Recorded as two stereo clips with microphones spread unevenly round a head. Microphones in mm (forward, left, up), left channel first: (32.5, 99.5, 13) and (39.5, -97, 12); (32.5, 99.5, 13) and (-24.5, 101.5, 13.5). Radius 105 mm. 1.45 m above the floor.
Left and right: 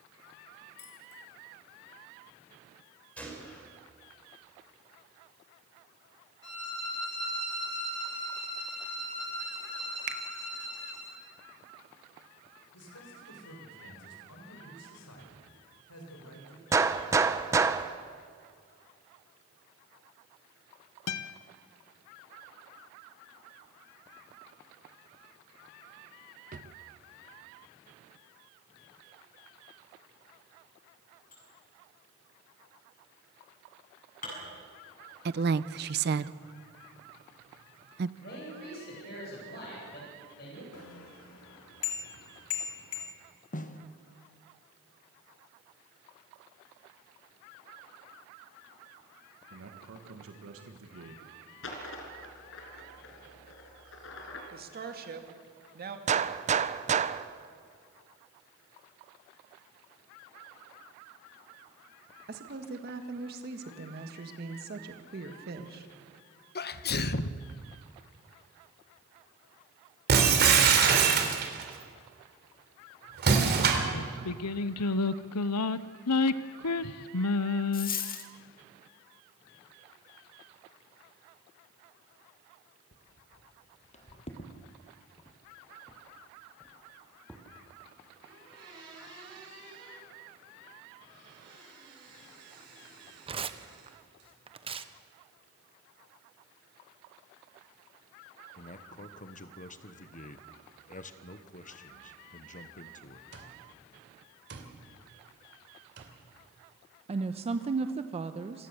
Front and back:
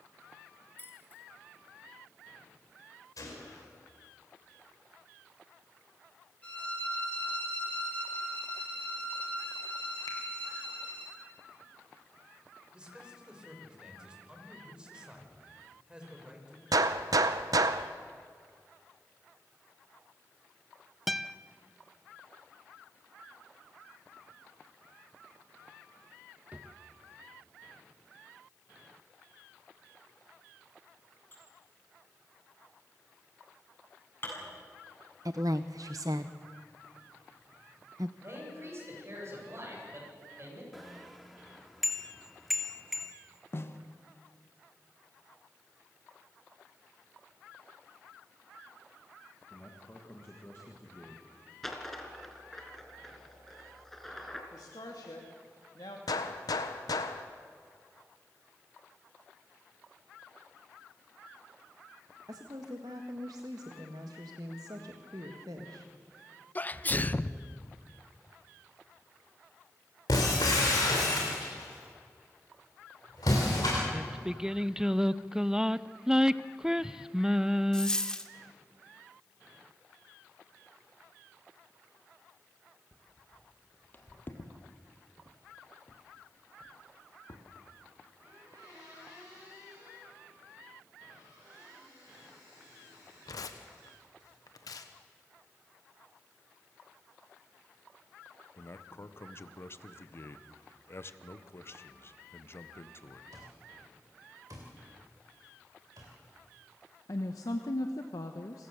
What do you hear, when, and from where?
0.8 s keys jangling: 55° left, 3.5 m
3.2 s a gunshot: 10° left, 6 m
6.4 s a violin: 65° left, 7 m
10.1 s a finger snap: 50° right, 1.2 m
12.7 s a man speaking: 105° left, 5 m
16.7 s a gunshot: 165° right, 0.6 m
21.1 s a guitar: 90° left, 0.9 m
26.5 s a drawer: 120° right, 0.7 m
31.3 s dishes clattering: 50° left, 8 m
35.2 s a woman speaking: 130° right, 0.6 m
38.2 s a man speaking: 140° left, 8 m
40.7 s a bicycle bell: 90° left, 2.5 m
43.5 s a snare drum: 45° left, 1.3 m
49.5 s a man speaking: 80° right, 1.6 m
51.6 s a dropped coin: 85° left, 3.5 m
54.5 s a woman speaking: 45° right, 2 m
56.1 s a gunshot: 35° right, 0.9 m
62.3 s a woman speaking: 135° right, 1.5 m
66.5 s a sneeze: 55° left, 0.9 m
70.1 s breaking glass: 50° right, 3.5 m
73.9 s singing: 100° left, 0.6 m
77.7 s a dropped coin: 70° left, 1.4 m
82.9 s footsteps: 60° left, 2.5 m; by 87.4 s 5° left, 3.5 m
88.2 s a squeak: 130° right, 7 m
93.3 s tearing paper: 25° right, 1.0 m
98.6 s a man speaking: 40° left, 1.3 m
103.3 s an alarm clock: 125° right, 2.5 m
107.1 s a woman speaking: 30° right, 0.8 m